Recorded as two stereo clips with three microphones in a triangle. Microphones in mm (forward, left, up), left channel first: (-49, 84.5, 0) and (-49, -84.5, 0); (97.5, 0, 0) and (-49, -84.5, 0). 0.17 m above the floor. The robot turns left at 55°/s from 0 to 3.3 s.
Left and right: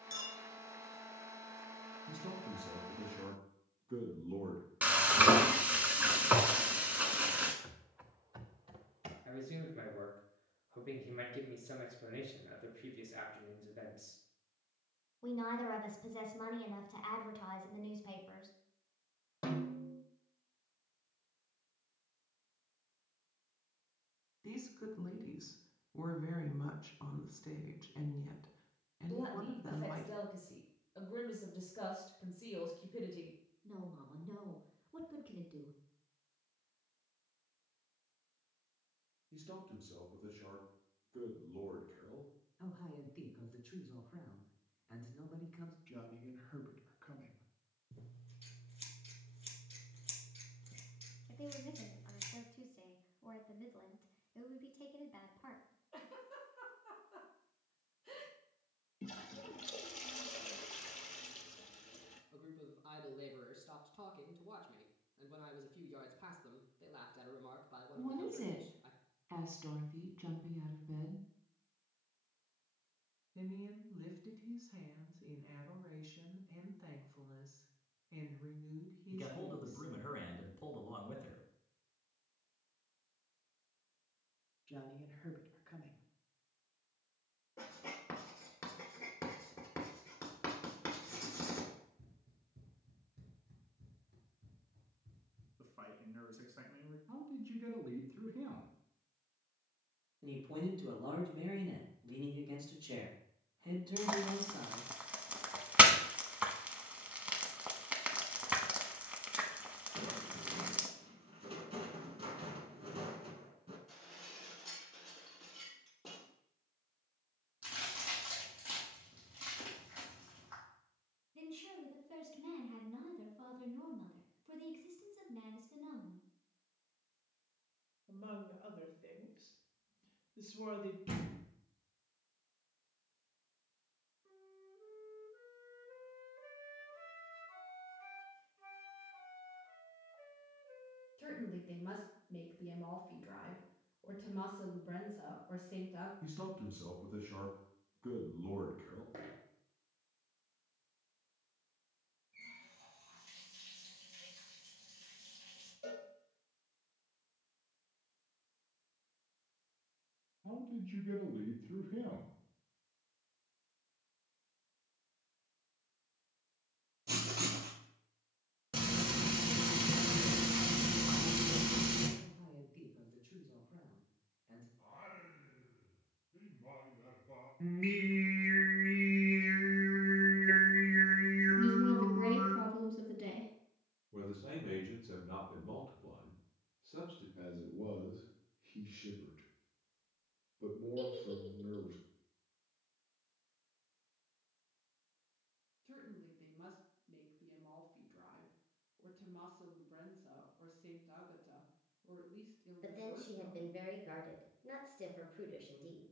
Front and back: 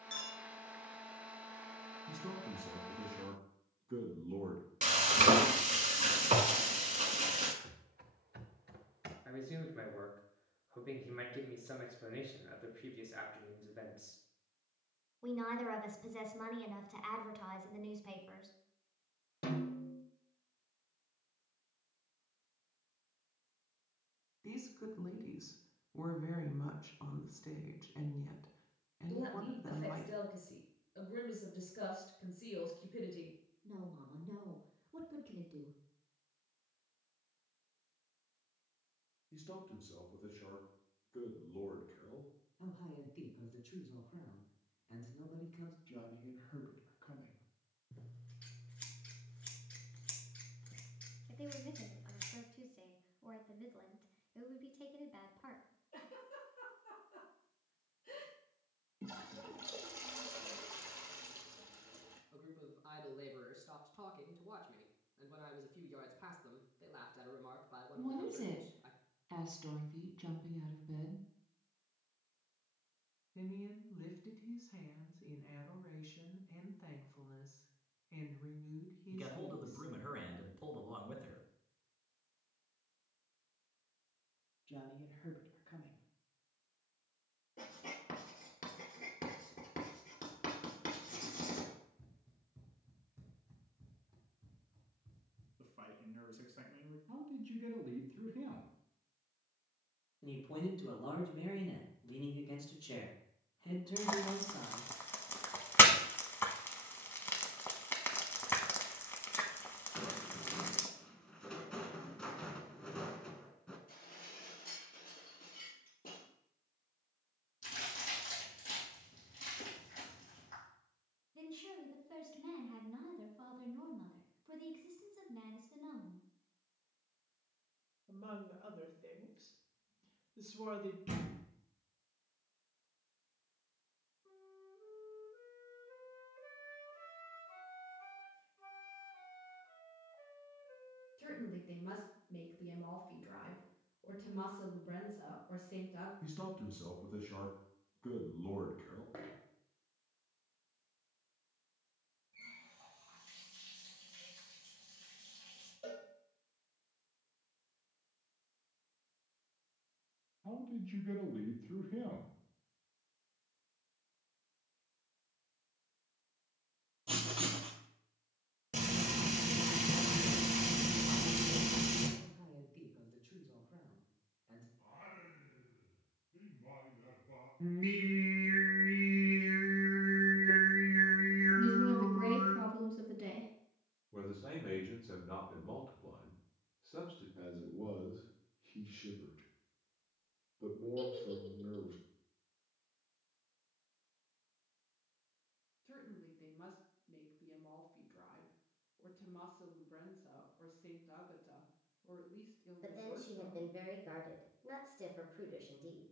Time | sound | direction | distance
0.1 | a clink | 115° left | 1.8 m
2.1 | a man speaking | 55° right | 1.7 m
4.8 | frying | 170° right | 0.8 m
7.6 | running footsteps | 170° left | 0.7 m
9.2 | a man speaking | 70° right | 3 m
15.2 | a woman speaking | 120° left | 1.2 m
19.4 | a snare drum | 25° left | 1.7 m
24.4 | a woman speaking | 70° left | 1.1 m
29.1 | a woman speaking | 25° left | 4 m
33.6 | a woman speaking | 165° right | 2.0 m
39.3 | a man speaking | 40° right | 3 m
42.6 | a man speaking | 10° left | 2 m
45.9 | a man speaking | straight ahead | 1.5 m
47.9 | scissors | 50° right | 1.4 m
51.3 | a woman speaking | 140° left | 1.0 m
55.9 | a giggle | straight ahead | 2.5 m
59.0 | a toilet flushing | 135° left | 0.7 m
62.3 | a man speaking | 95° right | 1.5 m
68.0 | a woman speaking | 150° right | 1.5 m
73.3 | a woman speaking | 35° right | 1.8 m
79.1 | a man speaking | 145° left | 1.6 m
84.7 | a man speaking | 5° left | 1.8 m
87.6 | writing | 20° left | 1.7 m
91.7 | running footsteps | 50° right | 2.5 m
95.6 | a man speaking | 150° right | 1.6 m
97.1 | a man speaking | 155° right | 1.8 m
100.2 | a man speaking | 30° right | 3 m
104.0 | frying | 25° right | 0.8 m
109.9 | a rattle | 55° right | 1.1 m
113.9 | dishes clattering | straight ahead | 3.5 m
117.6 | a crack | 10° right | 4 m
121.3 | a woman speaking | 105° right | 1.7 m
128.1 | a woman speaking | 105° right | 2.5 m
131.1 | a door slam | 125° right | 1.3 m
134.2 | a flute | 35° right | 1.5 m
141.2 | a woman speaking | 15° left | 3 m
146.2 | a man speaking | 35° right | 1.3 m
149.1 | a dropped coin | 50° right | 1.7 m
152.3 | a running tap | 85° right | 3 m
155.8 | a cowbell | 95° right | 2.5 m
160.4 | a man speaking | 65° right | 4 m
167.1 | writing | 95° right | 1.1 m
168.7 | frying | 140° right | 1.3 m
172.2 | a man speaking | 105° right | 3.5 m
174.8 | singing | 25° left | 3.5 m
177.6 | singing | 90° right | 1.5 m
181.6 | a woman speaking | 120° right | 3 m
184.1 | a man speaking | 55° right | 3.5 m
187.3 | a man speaking | 95° right | 3 m
191.0 | a giggle | 120° right | 1.9 m
195.8 | a woman speaking | 45° right | 2.5 m
202.8 | a woman speaking | 80° right | 3 m